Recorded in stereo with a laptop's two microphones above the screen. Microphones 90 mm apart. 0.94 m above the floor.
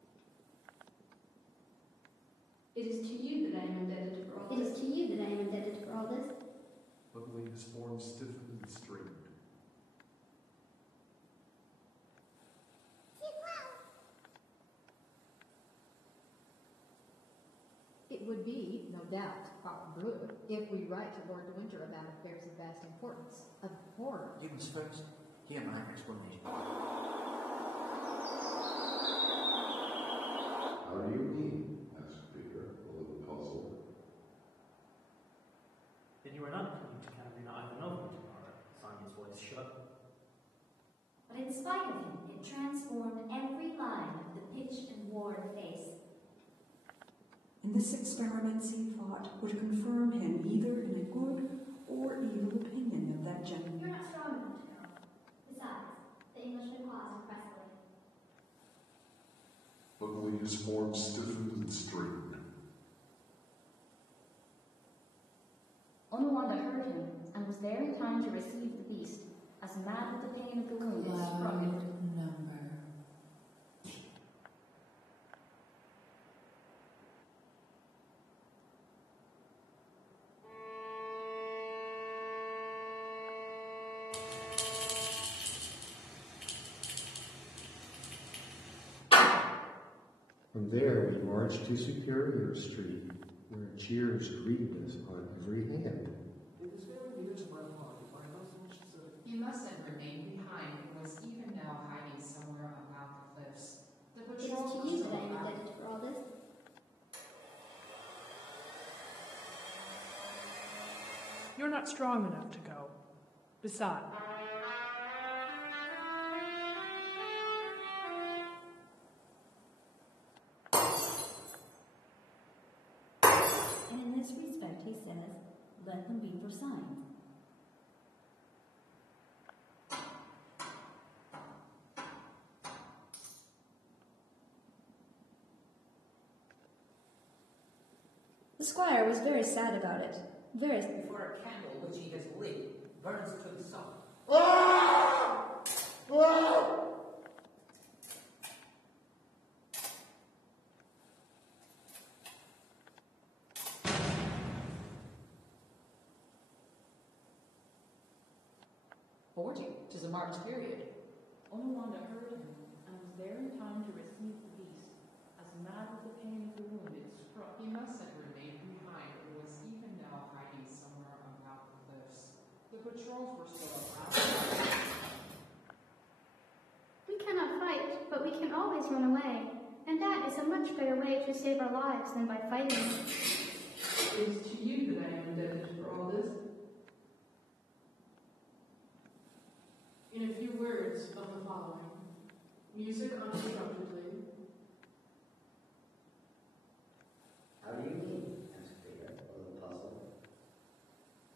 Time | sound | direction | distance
2.8 | a woman speaking | 75° right (ahead or behind) | 3.5 m
4.5 | a woman speaking | 40° left (ahead or behind) | 1.3 m
7.1 | a man speaking | 10° left (ahead or behind) | 2.5 m
13.2 | a child speaking | 5° left (ahead or behind) | 0.6 m
18.1 | a woman speaking | 50° left (ahead or behind) | 0.6 m
24.4 | a man speaking | 55° right (ahead or behind) | 0.9 m
26.4 | a bird | 20° right (ahead or behind) | 0.7 m
30.8 | a man speaking | 50° right (ahead or behind) | 1.7 m
36.2 | a man speaking | 25° right (ahead or behind) | 2.5 m
41.3 | a woman speaking | 50° right (ahead or behind) | 2.5 m
47.6 | a woman speaking | 70° right (ahead or behind) | 1.3 m
53.8 | a woman speaking | 75° right (ahead or behind) | 3.5 m
60.0 | a man speaking | 75° left (ahead or behind) | 1.4 m
66.1 | a woman speaking | 30° left (ahead or behind) | 0.9 m
70.8 | a woman speaking | 50° right (ahead or behind) | 0.6 m
73.8 | a clunk | 70° right (ahead or behind) | 2 m
80.4 | a violin | 10° left (ahead or behind) | 1.1 m
84.1 | a bell | 5° right (ahead or behind) | 1.4 m
89.1 | a door slam | 80° left | 1.2 m
90.5 | a man speaking | 50° left (ahead or behind) | 1.0 m
96.6 | a man speaking | 80° right | 1.6 m
99.2 | a woman speaking | 65° right (ahead or behind) | 1.8 m
104.4 | a woman speaking | 60° left (ahead or behind) | 1.4 m
107.1 | a blender | 85° right | 3 m
111.6 | a woman speaking | 5° left (ahead or behind) | 0.6 m
114.1 | a trumpet | 60° right (ahead or behind) | 2.5 m
120.7 | breaking glass | 75° right (ahead or behind) | 2 m
123.9 | a woman speaking | 65° left (ahead or behind) | 0.9 m
129.9 | tapping | 25° left (ahead or behind) | 2 m
133.1 | a dropped coin | 20° right (ahead or behind) | 1.4 m
138.6 | a woman speaking | 65° right (ahead or behind) | 0.7 m
140.9 | a man speaking | 35° right (ahead or behind) | 3 m
144.3 | a scream | 55° left (ahead or behind) | 1.2 m
145.7 | a camera shutter | 30° right (ahead or behind) | 1.5 m
149.7 | a camera shutter | 5° right (ahead or behind) | 2 m
153.8 | an explosion | 10° right (ahead or behind) | 0.6 m
159.4 | a woman speaking | 60° right (ahead or behind) | 0.8 m
161.5 | a woman speaking | 15° right (ahead or behind) | 0.9 m
167.6 | a woman speaking | 75° right (ahead or behind) | 1.0 m
173.5 | an explosion | 45° right (ahead or behind) | 2.5 m
177.1 | a woman speaking | 20° right (ahead or behind) | 1.4 m
182.7 | tearing paper | 80° right | 3 m
184.1 | a woman speaking | 50° right (ahead or behind) | 3 m
190.1 | a woman speaking | 65° right (ahead or behind) | 3 m
193.3 | a snare drum | 55° right (ahead or behind) | 2.5 m
197.6 | a man speaking | 75° right (ahead or behind) | 3.5 m